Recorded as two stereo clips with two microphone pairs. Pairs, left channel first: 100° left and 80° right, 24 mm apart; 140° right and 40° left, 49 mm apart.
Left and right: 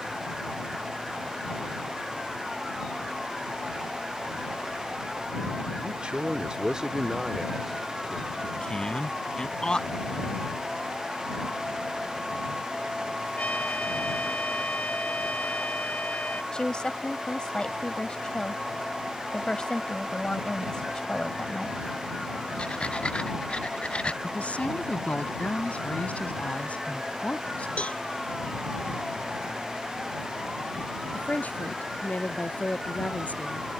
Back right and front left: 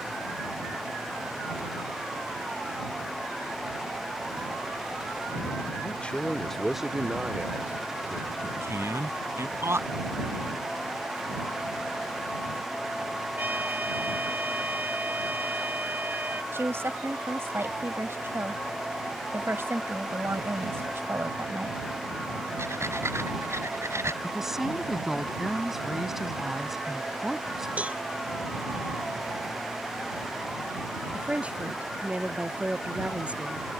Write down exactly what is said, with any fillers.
Chilling as Wissig and Naiad. Can and ought. She was suffering from a slight feverish chill, the first symptom of the long illness which followed that night. At the sound of the gold earrings raised his eyes and focused. The French fleet, commanded by Philip Lavenstein,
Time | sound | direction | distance
5.8 | a man speaking | 95° right | ?
8.4 | a man speaking | 50° left | ?
13.4 | a trumpet | 85° left | ?
16.5 | a woman speaking | 50° left | ?
22.6 | breathing | 55° left | ?
24.2 | a woman speaking | 120° left | ?
27.8 | a cowbell | 90° left | ?
31.1 | a woman speaking | 100° left | ?